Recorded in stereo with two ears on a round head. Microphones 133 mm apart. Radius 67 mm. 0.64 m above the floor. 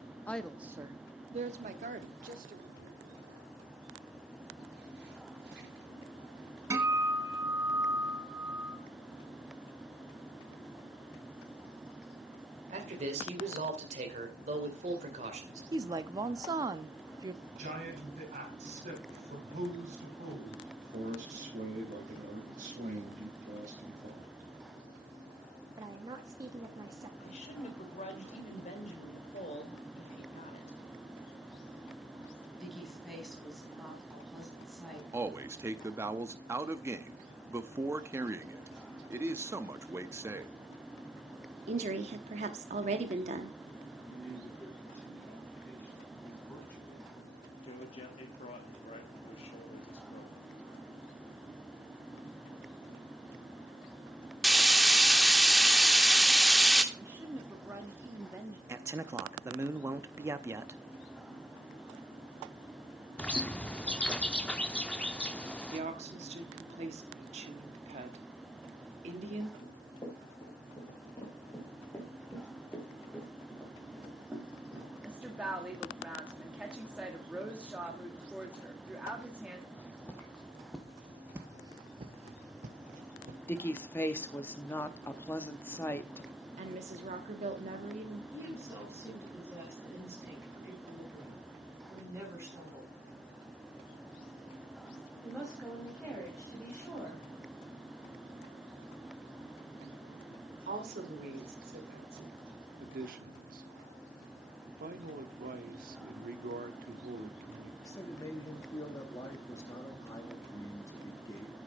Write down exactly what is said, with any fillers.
Idle, sir. There's my garden, just a... After this, he resolved to take her, though with full precautions. He's like Von Son. If giant with the axe step from pose to pose. Forest swayed like an oak swaying deep thrust and thought. But I am not speaking of myself. He shouldn't have begrudged even Benjamin the Fold if he got it. Vicky's face was not a pleasant sight. Always take the vowels out of game before carrying it. It is so much weight saved. Injury had perhaps already been done. Gently brought right to his shoulders as well. At ten o'clock, the moon won't be up yet. The oxen stood complacently chewing the cud. Indian. Mister Bowley looked round him, and catching sight of Rose Shaw moved towards her, threw out his hand. Vicky's face was not a pleasant sight. And Missus Rockerbilt never even... He himself seemed to possess the instinct for equilibrium, for he never stumbled. We must go in the carriage, to be sure. Also, Louise, said Patsy. Additions. Final advice in regard to Holy Communion. Said it made him feel that life was not a pile of dreams to be gave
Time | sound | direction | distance
0.3 | a woman speaking | 10° left (ahead or behind) | 0.6 m
2.8 | tearing paper | 90° right | 5.5 m
6.7 | a guitar | 20° right (ahead or behind) | 1.2 m
12.7 | a man speaking | 45° right (ahead or behind) | 2.5 m
15.7 | a woman speaking | 25° right (ahead or behind) | 0.6 m
17.4 | a man speaking | 50° right (ahead or behind) | 4.5 m
20.8 | a man speaking | 55° right (ahead or behind) | 3.5 m
25.8 | a woman speaking | 25° right (ahead or behind) | 1.1 m
27.2 | a woman speaking | 45° left (ahead or behind) | 2 m
32.6 | a woman speaking | centre (ahead or behind) | 4 m
35.1 | a man speaking | 15° right (ahead or behind) | 0.7 m
41.7 | a woman speaking | 45° right (ahead or behind) | 0.9 m
44.0 | a man speaking | 10° left (ahead or behind) | 5.5 m
47.6 | a man speaking | 40° left (ahead or behind) | 1.3 m
54.4 | frying | centre (ahead or behind) | 0.9 m
56.9 | a woman speaking | 15° right (ahead or behind) | 1.0 m
58.7 | a man speaking | 15° right (ahead or behind) | 0.6 m
63.2 | a bird | 10° left (ahead or behind) | 0.6 m
65.7 | a woman speaking | 45° right (ahead or behind) | 1.5 m
69.6 | running footsteps | 30° left (ahead or behind) | 4.5 m
75.0 | a woman speaking | 10° right (ahead or behind) | 1.4 m
79.8 | footsteps | 15° left (ahead or behind) | 1.7 m
83.5 | a woman speaking | 15° left (ahead or behind) | 0.7 m
86.6 | a woman speaking | 50° right (ahead or behind) | 0.9 m
88.3 | a woman speaking | 15° right (ahead or behind) | 5.5 m
95.2 | a woman speaking | 5° right (ahead or behind) | 3 m
100.7 | a woman speaking | 65° right (ahead or behind) | 2.5 m
102.8 | a man speaking | 60° right (ahead or behind) | 1.1 m
107.8 | a man speaking | 25° left (ahead or behind) | 1.4 m